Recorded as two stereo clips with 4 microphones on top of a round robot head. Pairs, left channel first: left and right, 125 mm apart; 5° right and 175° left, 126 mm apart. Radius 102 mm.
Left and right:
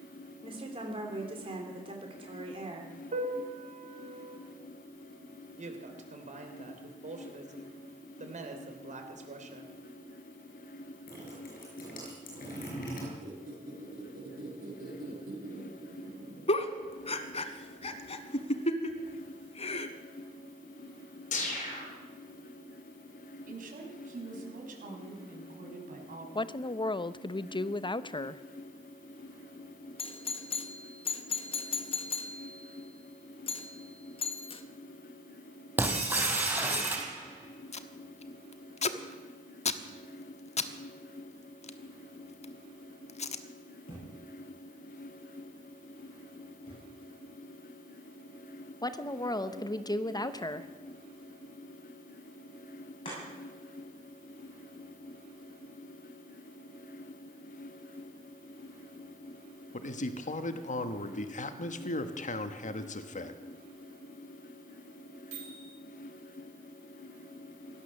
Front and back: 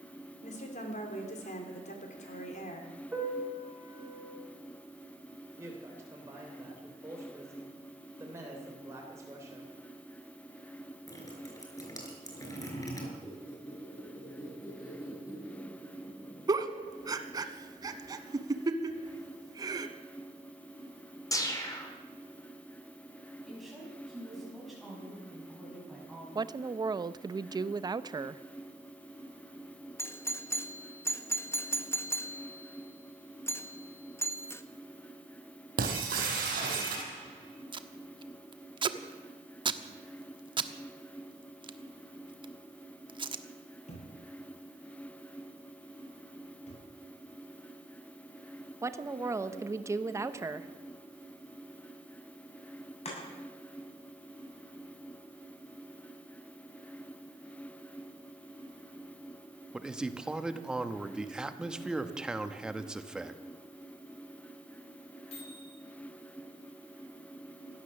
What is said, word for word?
Mister Dunbar waved his hand with a deprecatory air. You've got to combine that with Bolshevism, the menace of Blackist Russia. What in the world could we do without her? What in the world could we do without her? But as he plodded onward, the atmosphere of town had its effect.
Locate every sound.
0.4 s a woman speaking: 35° right, 3 m
3.1 s a piano: 105° right, 3 m
5.6 s a woman speaking: 110° right, 3.5 m
11.1 s dripping: 60° left, 5.5 m
13.2 s a squeak: 75° right, 9 m
16.5 s a giggle: 120° left, 1.2 m
21.3 s a whoosh: 60° left, 3 m
23.5 s a woman speaking: 95° right, 5 m
26.4 s a woman speaking: 130° left, 0.6 m
30.0 s a doorbell: 60° left, 1.2 m
35.8 s breaking glass: 165° right, 5 m
37.7 s tape being pulled: 125° left, 1.1 m
43.9 s a thud: 30° left, 7 m
48.8 s a woman speaking: 125° left, 1.0 m
53.0 s chopping: 30° left, 7 m
59.7 s a man speaking: 90° left, 1.1 m
65.3 s a microwave: 55° right, 4 m